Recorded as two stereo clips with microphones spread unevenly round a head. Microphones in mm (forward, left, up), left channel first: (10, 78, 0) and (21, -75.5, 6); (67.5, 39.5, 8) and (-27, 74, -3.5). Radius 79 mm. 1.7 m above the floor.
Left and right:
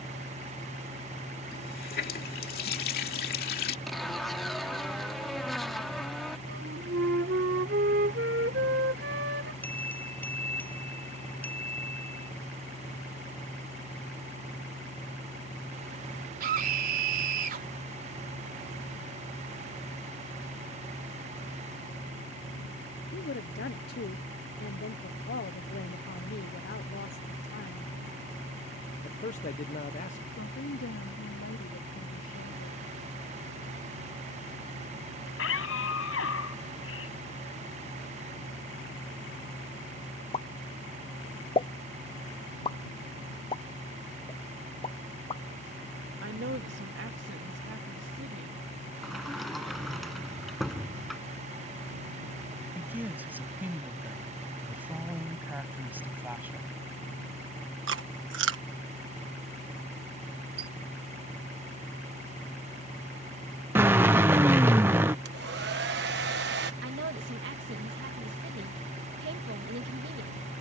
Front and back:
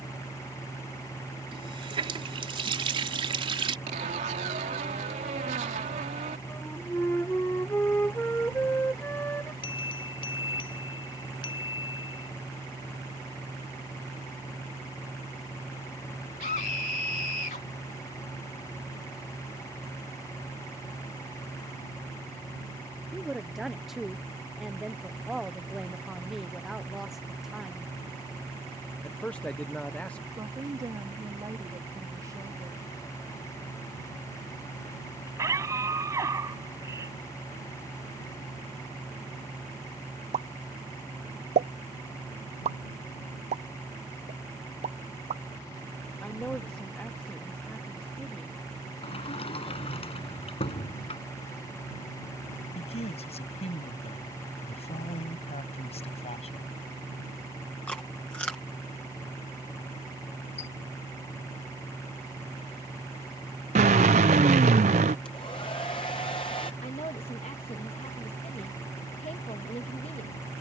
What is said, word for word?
He would have done it too, and then put all the blame upon me without loss of time. At first I did not ask. Dropping down, he lighted it from her shoulder. I know that some accident has happened to Stygian. He gives his opinion of them in the following characteristic fashion. I know that some accident has happened to Sydney. Painful and inconvenient.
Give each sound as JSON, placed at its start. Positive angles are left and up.
{"t": 1.5, "sound": "a running tap", "azimuth_deg": 125}
{"t": 3.9, "sound": "a zipper", "azimuth_deg": -175}
{"t": 6.5, "sound": "a flute", "azimuth_deg": -90}
{"t": 9.6, "sound": "a bell", "azimuth_deg": 15}
{"t": 16.4, "sound": "a scream", "azimuth_deg": -55}
{"t": 23.1, "sound": "a woman speaking", "azimuth_deg": 70}
{"t": 29.0, "sound": "a man speaking", "azimuth_deg": 55}
{"t": 30.4, "sound": "a woman speaking", "azimuth_deg": 105}
{"t": 35.3, "sound": "a scream", "azimuth_deg": 100}
{"t": 40.3, "sound": "a pop", "azimuth_deg": 155}
{"t": 46.2, "sound": "a woman speaking", "azimuth_deg": -100}
{"t": 49.0, "sound": "a sliding door", "azimuth_deg": 5}
{"t": 52.8, "sound": "a woman speaking", "azimuth_deg": -10}
{"t": 57.9, "sound": "chewing", "azimuth_deg": -105}
{"t": 60.6, "sound": "a squeak", "azimuth_deg": -40}
{"t": 63.8, "sound": "a drill", "azimuth_deg": -165}
{"t": 65.2, "sound": "a hair dryer", "azimuth_deg": -75}
{"t": 66.8, "sound": "a woman speaking", "azimuth_deg": -75}